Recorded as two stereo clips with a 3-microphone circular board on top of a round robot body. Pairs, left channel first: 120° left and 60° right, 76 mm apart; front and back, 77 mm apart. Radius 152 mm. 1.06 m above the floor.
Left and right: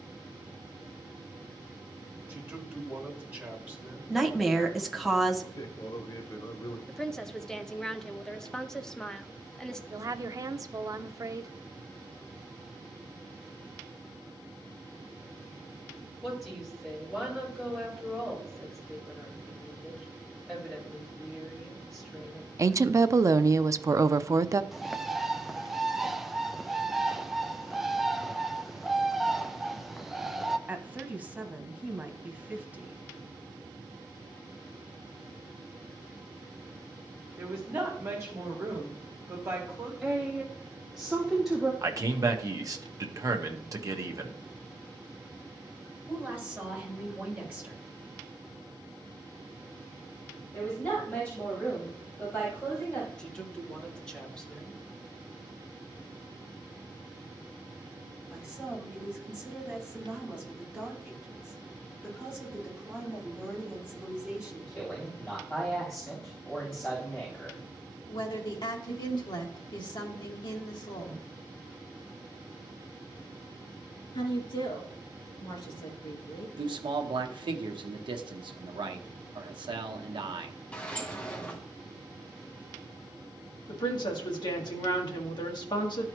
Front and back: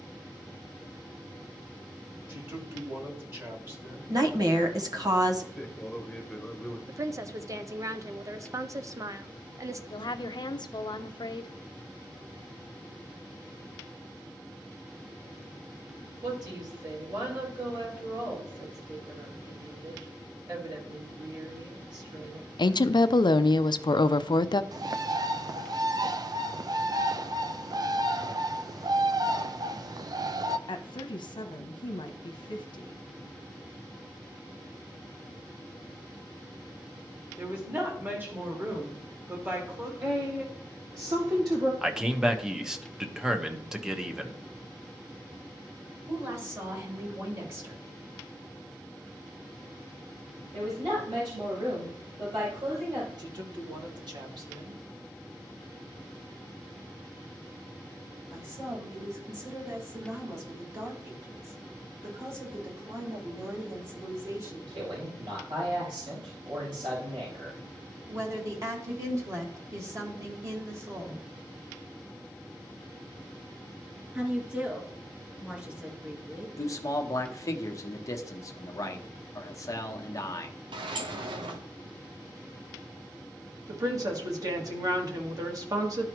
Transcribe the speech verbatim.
She took to one of the chaps then. Nightmare is caused The princess was dancing round him with a responsive smile. And this, you'll have your hands full, I'm afraid. What do you say? Why not go after all? Said Stepanakert, evidently weary and straining. Ancient Babylonia was for over four thousand. At thirty-seven, he might be fifty. There was not much more room, but by close a something to rub. I came back east, determined to get even. Who last saw Henry Poindexter? There was not much more room, but by closing up. She took to one of the chaps then. Myself, it is considered as synonymous with the Dark Ages because of the decline of learning and civilization. Killing, not by accident or in sudden anger. Whether the active intellect is something in the soul. How do you do? Marcia said briefly. Two small black figures in the distance on the right are Hassel and I. The princess was dancing round him with a responsive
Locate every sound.
2.3 s a man speaking: 125° right, 3.5 m
4.1 s a woman speaking: 150° right, 1.4 m
5.5 s a man speaking: 95° left, 1.0 m
6.9 s a woman speaking: 160° right, 0.8 m
9.9 s a woman speaking: 20° right, 0.7 m
16.2 s a woman speaking: 145° right, 4 m
22.6 s a woman speaking: 15° right, 0.5 m
24.7 s a bird: 145° right, 0.5 m
30.7 s a woman speaking: 10° left, 0.9 m
37.4 s a woman speaking: 115° right, 2.0 m
40.0 s a woman speaking: 145° right, 1.7 m
41.8 s a man speaking: 95° right, 1.2 m
46.1 s a woman speaking: 130° right, 4 m
50.5 s a woman speaking: 170° right, 4 m
53.2 s a man speaking: 160° right, 2.5 m
58.3 s a woman speaking: 135° right, 4.5 m
64.7 s a man speaking: 165° right, 5 m
68.1 s a woman speaking: 135° left, 1.9 m
74.2 s a woman speaking: 110° left, 2.5 m
76.6 s a man speaking: 50° right, 1.0 m
80.7 s a sliding door: 165° right, 0.7 m
83.7 s a woman speaking: 140° left, 1.5 m